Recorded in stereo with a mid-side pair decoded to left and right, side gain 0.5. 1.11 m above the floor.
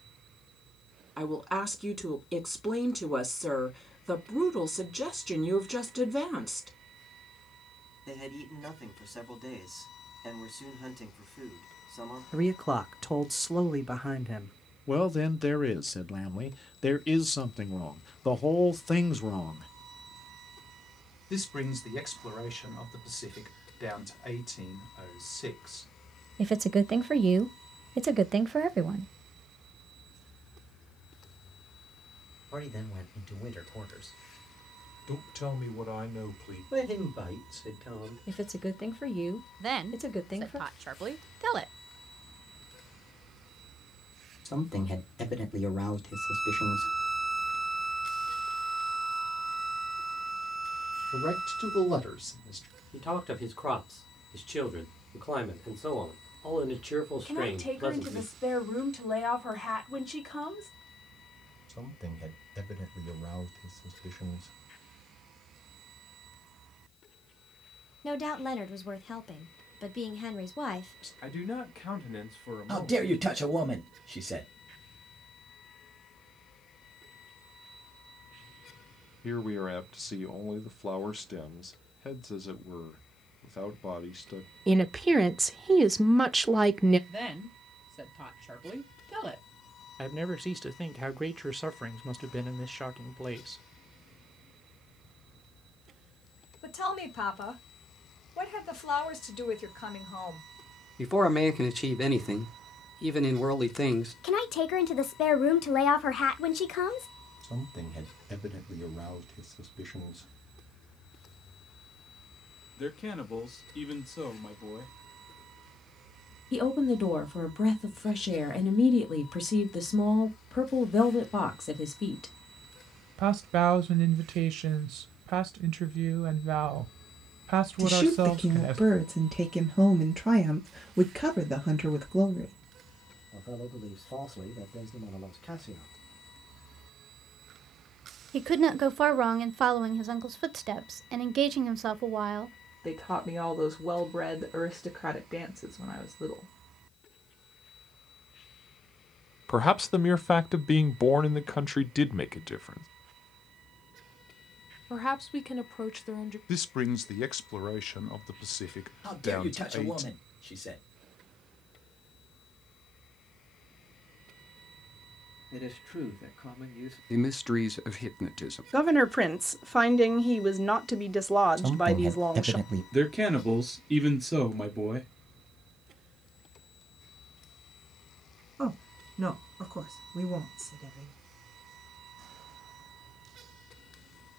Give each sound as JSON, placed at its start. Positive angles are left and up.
{"t": 1.2, "sound": "a woman speaking", "azimuth_deg": 0, "distance_m": 3.0}
{"t": 8.1, "sound": "a man speaking", "azimuth_deg": 5, "distance_m": 3.0}
{"t": 12.3, "sound": "a man speaking", "azimuth_deg": 0, "distance_m": 0.8}
{"t": 14.9, "sound": "a man speaking", "azimuth_deg": 25, "distance_m": 0.7}
{"t": 21.3, "sound": "a man speaking", "azimuth_deg": 30, "distance_m": 3.0}
{"t": 26.4, "sound": "a woman speaking", "azimuth_deg": -40, "distance_m": 0.7}
{"t": 32.5, "sound": "a man speaking", "azimuth_deg": 20, "distance_m": 3.5}
{"t": 35.1, "sound": "a woman speaking", "azimuth_deg": 50, "distance_m": 1.8}
{"t": 36.7, "sound": "a man speaking", "azimuth_deg": 15, "distance_m": 3.0}
{"t": 38.3, "sound": "a woman speaking", "azimuth_deg": 0, "distance_m": 1.2}
{"t": 39.6, "sound": "a woman speaking", "azimuth_deg": -45, "distance_m": 0.5}
{"t": 44.5, "sound": "a man speaking", "azimuth_deg": 35, "distance_m": 2.5}
{"t": 46.1, "sound": "a violin", "azimuth_deg": 15, "distance_m": 0.9}
{"t": 51.1, "sound": "a man speaking", "azimuth_deg": 30, "distance_m": 2.5}
{"t": 52.9, "sound": "a man speaking", "azimuth_deg": 15, "distance_m": 1.7}
{"t": 57.2, "sound": "a woman speaking", "azimuth_deg": 40, "distance_m": 2.0}
{"t": 61.7, "sound": "a man speaking", "azimuth_deg": 15, "distance_m": 3.5}
{"t": 68.0, "sound": "a woman speaking", "azimuth_deg": 40, "distance_m": 1.0}
{"t": 71.2, "sound": "a man speaking", "azimuth_deg": 60, "distance_m": 1.2}
{"t": 72.7, "sound": "a man speaking", "azimuth_deg": -5, "distance_m": 1.5}
{"t": 79.2, "sound": "a man speaking", "azimuth_deg": 30, "distance_m": 1.2}
{"t": 84.7, "sound": "a woman speaking", "azimuth_deg": -15, "distance_m": 0.6}
{"t": 87.1, "sound": "a woman speaking", "azimuth_deg": -10, "distance_m": 2.5}
{"t": 90.0, "sound": "a man speaking", "azimuth_deg": -5, "distance_m": 0.8}
{"t": 96.6, "sound": "a woman speaking", "azimuth_deg": 70, "distance_m": 1.4}
{"t": 101.0, "sound": "a man speaking", "azimuth_deg": 20, "distance_m": 1.3}
{"t": 104.2, "sound": "a woman speaking", "azimuth_deg": 65, "distance_m": 0.8}
{"t": 107.4, "sound": "a man speaking", "azimuth_deg": 5, "distance_m": 2.5}
{"t": 112.8, "sound": "a man speaking", "azimuth_deg": 45, "distance_m": 1.3}
{"t": 116.5, "sound": "a woman speaking", "azimuth_deg": 35, "distance_m": 1.4}
{"t": 123.2, "sound": "a woman speaking", "azimuth_deg": -70, "distance_m": 0.5}
{"t": 127.8, "sound": "a woman speaking", "azimuth_deg": -5, "distance_m": 3.0}
{"t": 133.3, "sound": "a man speaking", "azimuth_deg": 0, "distance_m": 1.9}
{"t": 138.3, "sound": "a woman speaking", "azimuth_deg": -55, "distance_m": 0.5}
{"t": 142.8, "sound": "a woman speaking", "azimuth_deg": 10, "distance_m": 1.3}
{"t": 149.5, "sound": "a man speaking", "azimuth_deg": 35, "distance_m": 0.5}
{"t": 154.9, "sound": "a woman speaking", "azimuth_deg": 35, "distance_m": 0.9}
{"t": 156.5, "sound": "a man speaking", "azimuth_deg": 70, "distance_m": 0.6}
{"t": 159.0, "sound": "a man speaking", "azimuth_deg": 45, "distance_m": 1.7}
{"t": 165.5, "sound": "a man speaking", "azimuth_deg": 25, "distance_m": 1.8}
{"t": 167.1, "sound": "a man speaking", "azimuth_deg": 15, "distance_m": 0.5}
{"t": 168.7, "sound": "a woman speaking", "azimuth_deg": -5, "distance_m": 0.7}
{"t": 171.6, "sound": "a man speaking", "azimuth_deg": -30, "distance_m": 0.8}
{"t": 172.9, "sound": "a man speaking", "azimuth_deg": -10, "distance_m": 2.0}
{"t": 178.6, "sound": "a woman speaking", "azimuth_deg": -15, "distance_m": 1.7}